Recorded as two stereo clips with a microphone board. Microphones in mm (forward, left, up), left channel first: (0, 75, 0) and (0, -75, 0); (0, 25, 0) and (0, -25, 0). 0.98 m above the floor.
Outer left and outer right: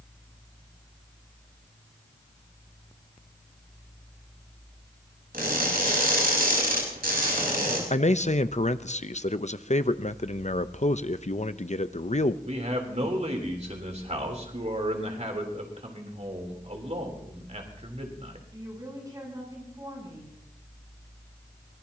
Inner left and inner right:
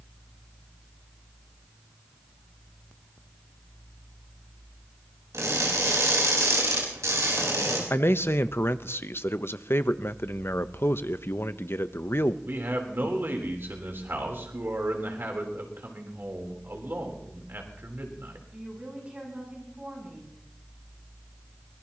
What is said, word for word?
I may say in parentheses that it was a favorite method in Mariposa if you wanted to get at the real. We have no ladies in this house who are in the habit of coming home alone after midnight. Do you really care nothing for me?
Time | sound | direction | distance
5.3 | crushing | 80° right | 5 m
7.9 | a man speaking | 50° left (ahead or behind) | 0.7 m
12.4 | a man speaking | 50° right (ahead or behind) | 3.5 m
18.5 | a woman speaking | 25° right (ahead or behind) | 9 m